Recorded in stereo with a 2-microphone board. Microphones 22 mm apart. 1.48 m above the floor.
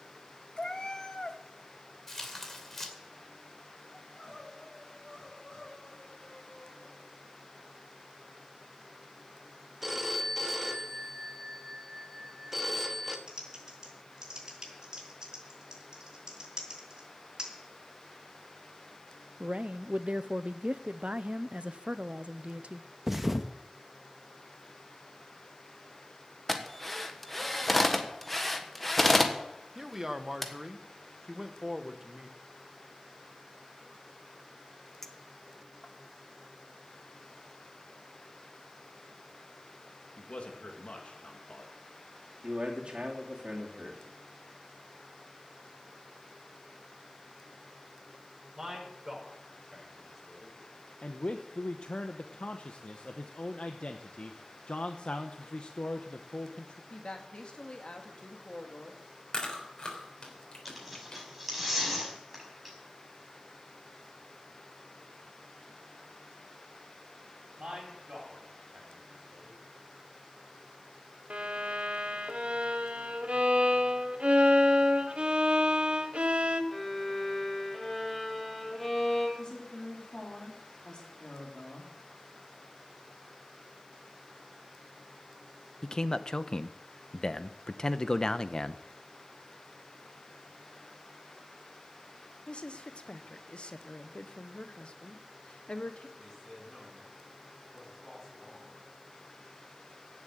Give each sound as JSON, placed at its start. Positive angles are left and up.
{"t": 0.6, "sound": "a cat meowing", "side_deg": 30, "distance_m": 1.1}
{"t": 2.1, "sound": "tearing paper", "side_deg": 10, "distance_m": 2.0}
{"t": 3.9, "sound": "crying", "side_deg": 35, "distance_m": 7.5}
{"t": 9.8, "sound": "a phone ringing", "side_deg": -10, "distance_m": 1.3}
{"t": 13.3, "sound": "typing on a keyboard", "side_deg": -40, "distance_m": 5.0}
{"t": 19.4, "sound": "a woman speaking", "side_deg": -75, "distance_m": 0.6}
{"t": 23.1, "sound": "a thud", "side_deg": -20, "distance_m": 0.8}
{"t": 26.5, "sound": "a drill", "side_deg": 5, "distance_m": 1.4}
{"t": 29.8, "sound": "a man speaking", "side_deg": -20, "distance_m": 1.3}
{"t": 35.0, "sound": "a clink", "side_deg": 15, "distance_m": 1.1}
{"t": 40.2, "sound": "a man speaking", "side_deg": 85, "distance_m": 2.0}
{"t": 42.4, "sound": "a man speaking", "side_deg": -60, "distance_m": 3.0}
{"t": 48.5, "sound": "a man speaking", "side_deg": -20, "distance_m": 6.0}
{"t": 51.0, "sound": "a man speaking", "side_deg": 60, "distance_m": 0.8}
{"t": 56.9, "sound": "a woman speaking", "side_deg": 50, "distance_m": 2.0}
{"t": 59.3, "sound": "chewing", "side_deg": 40, "distance_m": 3.5}
{"t": 60.6, "sound": "tearing paper", "side_deg": -5, "distance_m": 5.0}
{"t": 67.6, "sound": "a man speaking", "side_deg": -60, "distance_m": 4.0}
{"t": 71.3, "sound": "a violin", "side_deg": -75, "distance_m": 1.0}
{"t": 76.7, "sound": "a violin", "side_deg": 5, "distance_m": 2.5}
{"t": 79.4, "sound": "a woman speaking", "side_deg": 40, "distance_m": 3.5}
{"t": 85.8, "sound": "a man speaking", "side_deg": 30, "distance_m": 0.7}
{"t": 92.5, "sound": "a woman speaking", "side_deg": 60, "distance_m": 1.0}
{"t": 96.2, "sound": "a man speaking", "side_deg": 25, "distance_m": 9.5}